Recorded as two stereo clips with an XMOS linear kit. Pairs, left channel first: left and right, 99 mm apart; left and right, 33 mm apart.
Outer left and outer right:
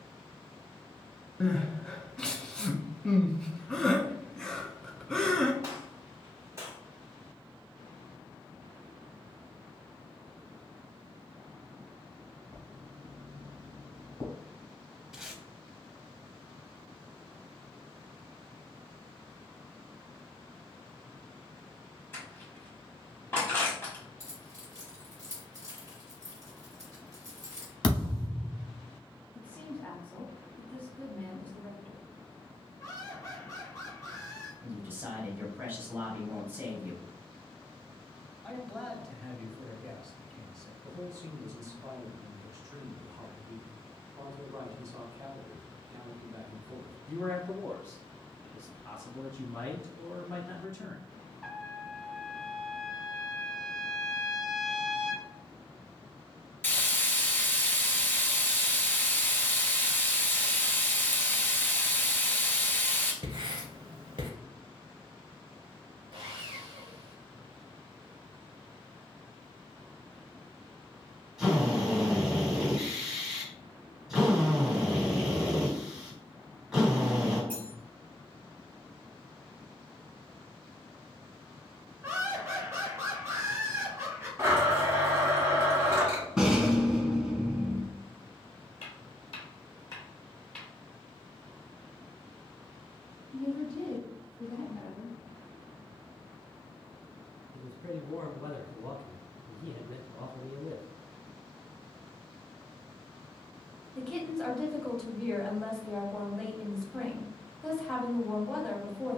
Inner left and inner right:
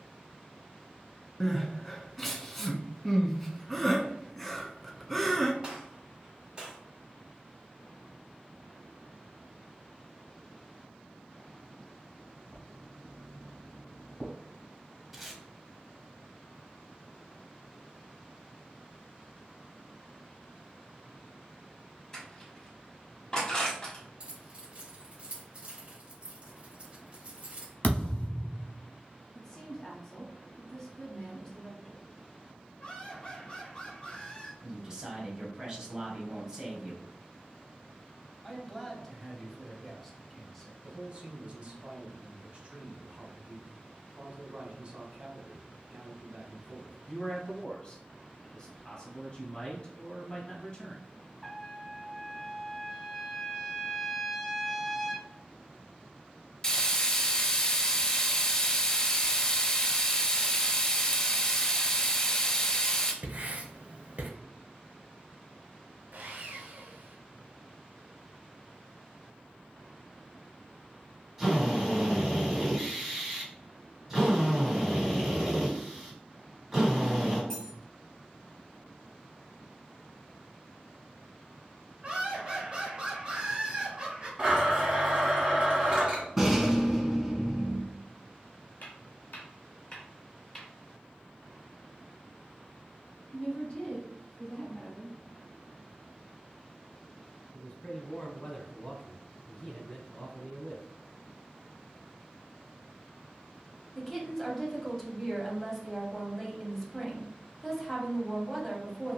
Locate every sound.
1.4 s crying: 5° left (ahead or behind), 0.6 m
5.6 s a gunshot: 30° right (ahead or behind), 1.6 m
12.5 s writing: 35° left (ahead or behind), 1.2 m
15.1 s tape being pulled: 5° right (ahead or behind), 0.6 m
22.1 s crushing: 20° left (ahead or behind), 1.6 m
24.2 s keys jangling: 35° right (ahead or behind), 1.7 m
27.8 s a thud: 50° left (ahead or behind), 0.7 m
29.3 s a woman speaking: 15° left (ahead or behind), 1.2 m
32.8 s laughter: 35° left (ahead or behind), 1.6 m
34.6 s a man speaking: 25° right (ahead or behind), 1.0 m
38.4 s a man speaking: 5° left (ahead or behind), 0.9 m
40.8 s a man speaking: 35° right (ahead or behind), 1.1 m
47.1 s a man speaking: 30° left (ahead or behind), 1.2 m
51.4 s a trumpet: centre (ahead or behind), 0.6 m
56.6 s frying: 20° left (ahead or behind), 0.6 m
63.2 s writing: 60° right (ahead or behind), 0.7 m
66.1 s sawing: 70° right (ahead or behind), 0.8 m
71.4 s a drill: 5° right (ahead or behind), 2.0 m
77.5 s cutlery clinking: 15° left (ahead or behind), 1.4 m
82.0 s laughter: 30° right (ahead or behind), 1.6 m
84.4 s a blender: 30° right (ahead or behind), 1.8 m
86.4 s a rattle: 5° right (ahead or behind), 0.9 m
88.8 s footsteps: 70° left (ahead or behind), 1.0 m; by 90.7 s 5° left (ahead or behind), 1.6 m
93.3 s a woman speaking: 45° left (ahead or behind), 1.5 m
97.5 s a man speaking: 35° left (ahead or behind), 1.3 m
104.0 s a woman speaking: 5° left (ahead or behind), 1.0 m